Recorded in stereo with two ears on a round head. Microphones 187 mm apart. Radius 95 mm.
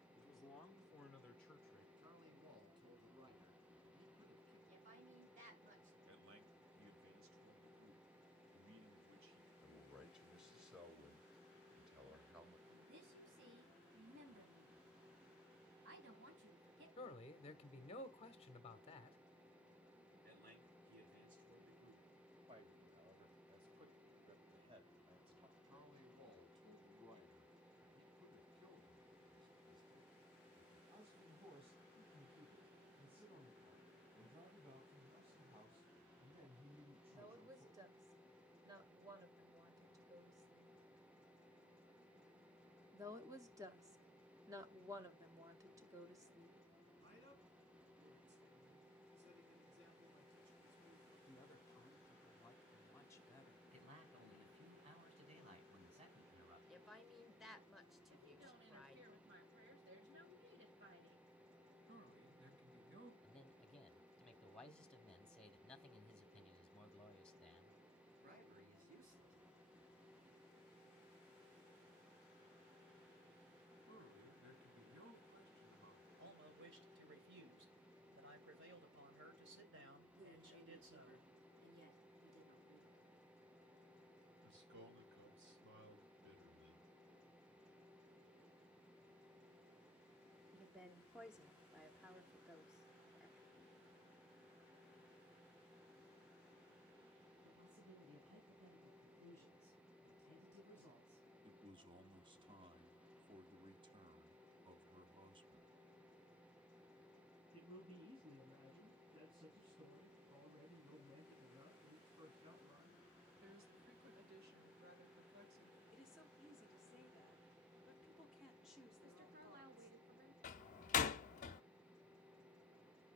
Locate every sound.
0.2 s a man speaking: centre (ahead or behind), 0.9 m; by 1.9 s 5° left (ahead or behind), 1.7 m
2.0 s a man speaking: 25° right (ahead or behind), 5.5 m
4.7 s a woman speaking: 40° right (ahead or behind), 6 m
6.1 s a man speaking: 70° right (ahead or behind), 2 m
9.6 s a man speaking: 5° right (ahead or behind), 2.5 m
12.7 s a woman speaking: 65° right (ahead or behind), 3.5 m
17.0 s a man speaking: 30° left (ahead or behind), 1.2 m
20.2 s a man speaking: 45° right (ahead or behind), 8 m
22.5 s a man speaking: 25° right (ahead or behind), 3 m
25.6 s a man speaking: 25° right (ahead or behind), 5 m
30.9 s a man speaking: 30° right (ahead or behind), 3.5 m
37.1 s a woman speaking: 15° right (ahead or behind), 2 m
42.9 s a woman speaking: 15° right (ahead or behind), 0.9 m
47.0 s a man speaking: 60° right (ahead or behind), 5.5 m
51.2 s a woman speaking: 15° left (ahead or behind), 1.2 m
53.7 s a man speaking: 35° right (ahead or behind), 4.5 m
56.7 s a woman speaking: centre (ahead or behind), 1.6 m
58.1 s a woman speaking: 45° right (ahead or behind), 3.5 m
61.9 s a man speaking: 50° right (ahead or behind), 4.5 m
63.2 s a man speaking: 5° left (ahead or behind), 1.1 m
68.2 s a man speaking: 45° right (ahead or behind), 9.5 m
73.9 s a man speaking: 60° right (ahead or behind), 4 m
76.2 s a man speaking: 65° right (ahead or behind), 3 m
80.2 s a woman speaking: 50° right (ahead or behind), 7 m
84.4 s a man speaking: 65° right (ahead or behind), 5.5 m
90.5 s a woman speaking: 5° right (ahead or behind), 0.7 m
97.4 s a man speaking: 40° right (ahead or behind), 4.5 m
101.4 s a man speaking: 25° right (ahead or behind), 0.8 m
107.5 s a man speaking: 25° right (ahead or behind), 5.5 m
113.4 s a woman speaking: 45° right (ahead or behind), 2 m
115.9 s a woman speaking: centre (ahead or behind), 1.4 m
119.0 s a woman speaking: 45° right (ahead or behind), 0.9 m
120.4 s a door slam: 40° left (ahead or behind), 0.6 m